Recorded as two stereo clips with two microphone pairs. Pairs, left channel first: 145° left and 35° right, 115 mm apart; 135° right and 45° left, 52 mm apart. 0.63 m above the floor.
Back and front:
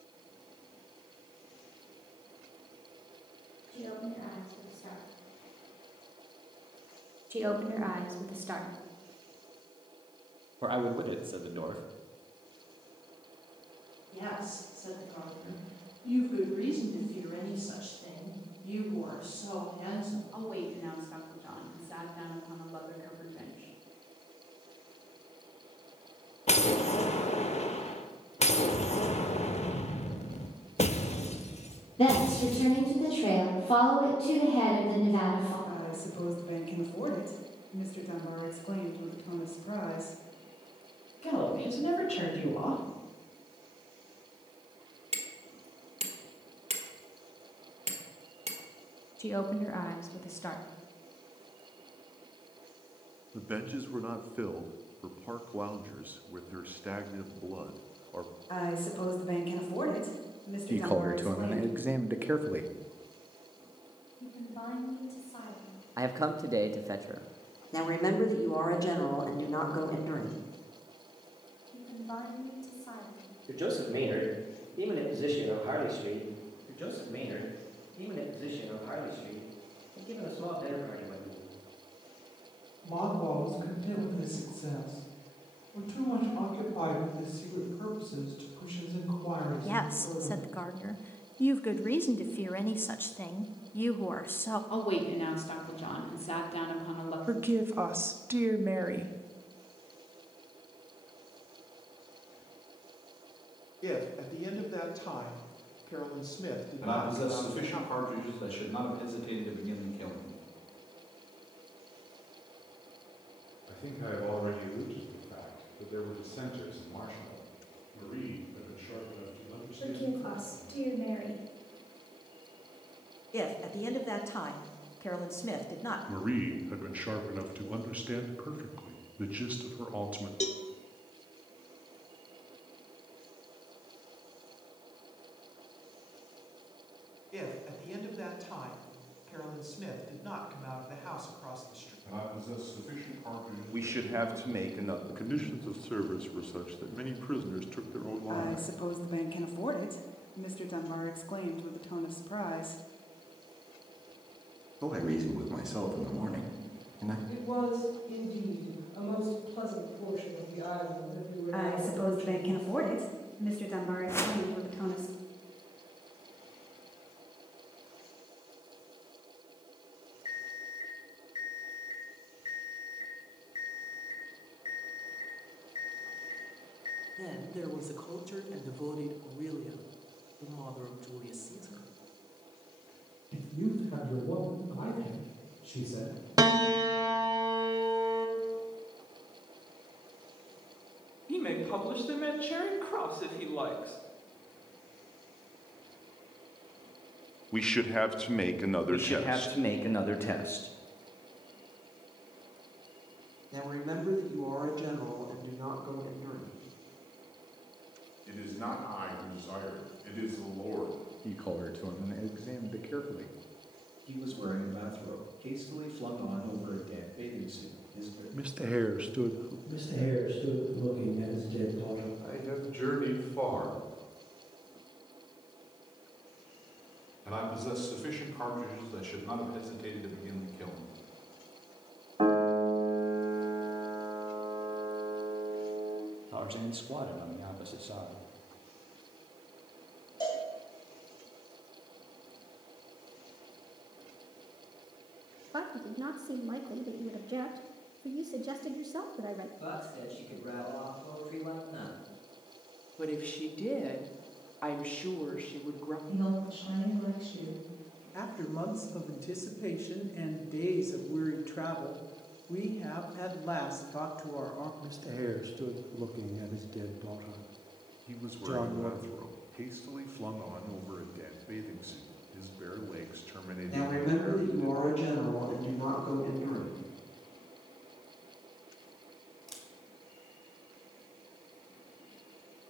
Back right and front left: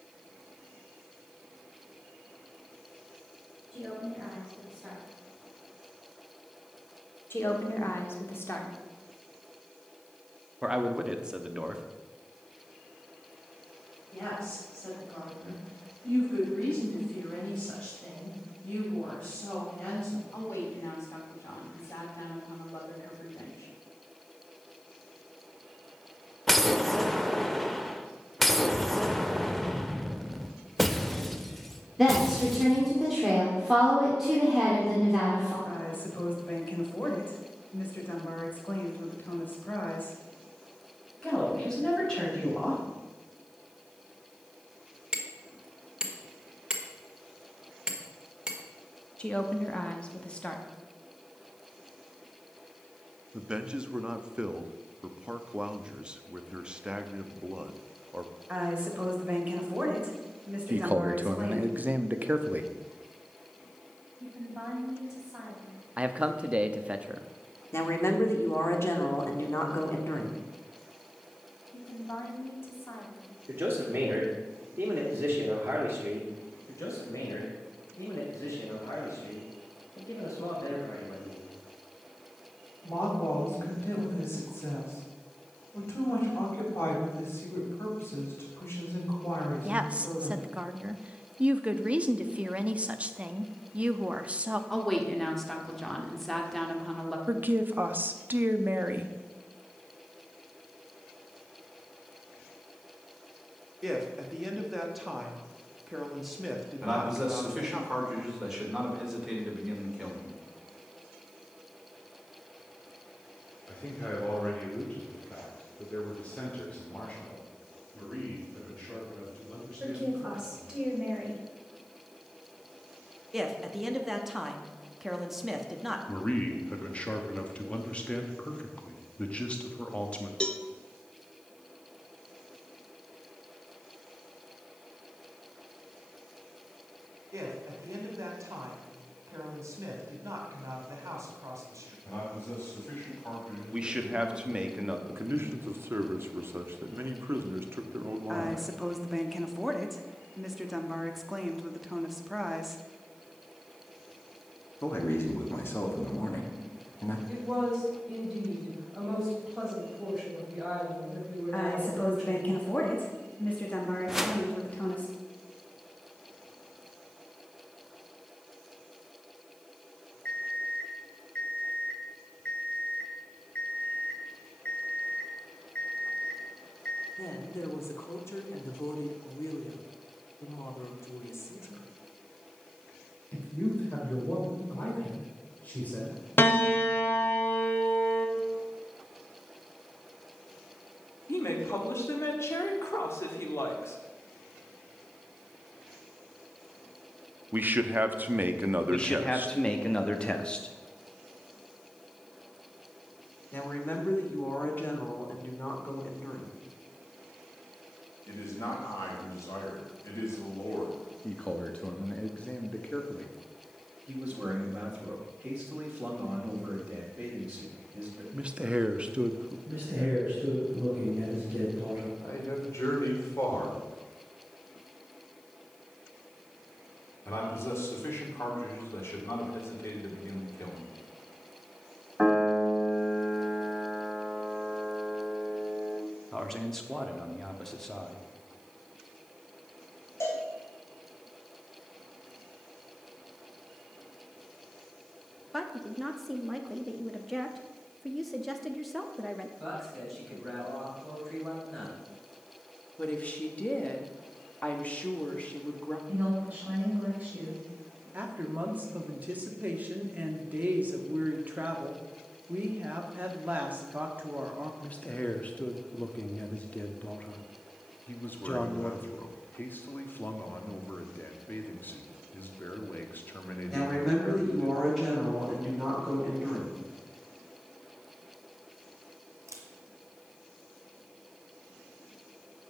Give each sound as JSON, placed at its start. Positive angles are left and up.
{"t": 3.7, "sound": "a woman speaking", "azimuth_deg": 125, "distance_m": 4.5}
{"t": 7.3, "sound": "a woman speaking", "azimuth_deg": -100, "distance_m": 1.6}
{"t": 10.6, "sound": "a man speaking", "azimuth_deg": -20, "distance_m": 0.9}
{"t": 14.1, "sound": "a woman speaking", "azimuth_deg": 150, "distance_m": 3.0}
{"t": 20.3, "sound": "a woman speaking", "azimuth_deg": -140, "distance_m": 3.5}
{"t": 26.5, "sound": "an explosion", "azimuth_deg": 140, "distance_m": 0.6}
{"t": 32.0, "sound": "a woman speaking", "azimuth_deg": 130, "distance_m": 1.9}
{"t": 35.6, "sound": "a woman speaking", "azimuth_deg": 175, "distance_m": 2.0}
{"t": 41.2, "sound": "a woman speaking", "azimuth_deg": 145, "distance_m": 4.0}
{"t": 45.1, "sound": "hammering", "azimuth_deg": -25, "distance_m": 1.5}
{"t": 49.2, "sound": "a woman speaking", "azimuth_deg": 180, "distance_m": 0.9}
{"t": 53.3, "sound": "a man speaking", "azimuth_deg": 15, "distance_m": 0.6}
{"t": 58.5, "sound": "a woman speaking", "azimuth_deg": 110, "distance_m": 2.5}
{"t": 60.7, "sound": "a man speaking", "azimuth_deg": 25, "distance_m": 0.6}
{"t": 64.2, "sound": "a woman speaking", "azimuth_deg": 120, "distance_m": 4.0}
{"t": 66.0, "sound": "a man speaking", "azimuth_deg": 0, "distance_m": 0.6}
{"t": 67.7, "sound": "a woman speaking", "azimuth_deg": -160, "distance_m": 1.4}
{"t": 71.7, "sound": "a woman speaking", "azimuth_deg": -165, "distance_m": 1.8}
{"t": 73.5, "sound": "a man speaking", "azimuth_deg": 10, "distance_m": 1.7}
{"t": 76.7, "sound": "a man speaking", "azimuth_deg": -140, "distance_m": 2.5}
{"t": 82.8, "sound": "a woman speaking", "azimuth_deg": -170, "distance_m": 3.5}
{"t": 89.7, "sound": "a woman speaking", "azimuth_deg": 90, "distance_m": 0.6}
{"t": 94.7, "sound": "a woman speaking", "azimuth_deg": 140, "distance_m": 1.3}
{"t": 97.3, "sound": "a woman speaking", "azimuth_deg": 25, "distance_m": 0.7}
{"t": 103.8, "sound": "a man speaking", "azimuth_deg": 130, "distance_m": 1.0}
{"t": 106.8, "sound": "a man speaking", "azimuth_deg": 125, "distance_m": 2.5}
{"t": 113.7, "sound": "a man speaking", "azimuth_deg": 165, "distance_m": 1.5}
{"t": 117.9, "sound": "a man speaking", "azimuth_deg": 150, "distance_m": 5.0}
{"t": 119.8, "sound": "a woman speaking", "azimuth_deg": 120, "distance_m": 3.5}
{"t": 123.3, "sound": "a man speaking", "azimuth_deg": 120, "distance_m": 0.8}
{"t": 126.1, "sound": "a man speaking", "azimuth_deg": -95, "distance_m": 1.1}
{"t": 130.4, "sound": "a cowbell", "azimuth_deg": 155, "distance_m": 0.6}
{"t": 137.3, "sound": "a man speaking", "azimuth_deg": 55, "distance_m": 1.8}
{"t": 142.1, "sound": "a man speaking", "azimuth_deg": -90, "distance_m": 2.5}
{"t": 143.7, "sound": "a man speaking", "azimuth_deg": -5, "distance_m": 0.9}
{"t": 145.1, "sound": "a man speaking", "azimuth_deg": 65, "distance_m": 0.9}
{"t": 148.3, "sound": "a woman speaking", "azimuth_deg": 130, "distance_m": 0.8}
{"t": 154.8, "sound": "a man speaking", "azimuth_deg": -120, "distance_m": 1.3}
{"t": 157.3, "sound": "a woman speaking", "azimuth_deg": 125, "distance_m": 4.5}
{"t": 161.5, "sound": "a woman speaking", "azimuth_deg": -140, "distance_m": 1.2}
{"t": 164.1, "sound": "a whoosh", "azimuth_deg": 115, "distance_m": 0.7}
{"t": 170.2, "sound": "an alarm clock", "azimuth_deg": 160, "distance_m": 1.4}
{"t": 177.2, "sound": "a woman speaking", "azimuth_deg": -120, "distance_m": 1.4}
{"t": 183.3, "sound": "a man speaking", "azimuth_deg": 170, "distance_m": 3.0}
{"t": 186.4, "sound": "a piano", "azimuth_deg": -90, "distance_m": 1.0}
{"t": 191.3, "sound": "a woman speaking", "azimuth_deg": -140, "distance_m": 1.6}
{"t": 197.5, "sound": "a man speaking", "azimuth_deg": 65, "distance_m": 0.7}
{"t": 198.9, "sound": "a man speaking", "azimuth_deg": 180, "distance_m": 0.8}
{"t": 203.5, "sound": "a woman speaking", "azimuth_deg": -85, "distance_m": 1.6}
{"t": 208.3, "sound": "a man speaking", "azimuth_deg": -140, "distance_m": 3.0}
{"t": 211.2, "sound": "a man speaking", "azimuth_deg": -145, "distance_m": 0.8}
{"t": 214.1, "sound": "a man speaking", "azimuth_deg": -25, "distance_m": 1.7}
{"t": 218.3, "sound": "a man speaking", "azimuth_deg": 30, "distance_m": 0.5}
{"t": 219.7, "sound": "a man speaking", "azimuth_deg": 100, "distance_m": 4.0}
{"t": 222.2, "sound": "a man speaking", "azimuth_deg": -145, "distance_m": 2.5}
{"t": 227.2, "sound": "a man speaking", "azimuth_deg": -125, "distance_m": 2.0}
{"t": 232.2, "sound": "a piano", "azimuth_deg": -30, "distance_m": 1.9}
{"t": 236.3, "sound": "a man speaking", "azimuth_deg": -50, "distance_m": 1.0}
{"t": 240.2, "sound": "a cowbell", "azimuth_deg": -165, "distance_m": 2.5}
{"t": 245.5, "sound": "a woman speaking", "azimuth_deg": -40, "distance_m": 0.7}
{"t": 249.6, "sound": "a man speaking", "azimuth_deg": 135, "distance_m": 3.5}
{"t": 253.0, "sound": "a woman speaking", "azimuth_deg": -145, "distance_m": 1.1}
{"t": 256.1, "sound": "a woman speaking", "azimuth_deg": 110, "distance_m": 4.5}
{"t": 258.1, "sound": "a woman speaking", "azimuth_deg": 90, "distance_m": 1.4}
{"t": 264.8, "sound": "a man speaking", "azimuth_deg": -80, "distance_m": 1.0}
{"t": 268.1, "sound": "a man speaking", "azimuth_deg": -95, "distance_m": 1.1}
{"t": 273.7, "sound": "a woman speaking", "azimuth_deg": 135, "distance_m": 4.5}
{"t": 279.5, "sound": "a camera shutter", "azimuth_deg": 60, "distance_m": 1.8}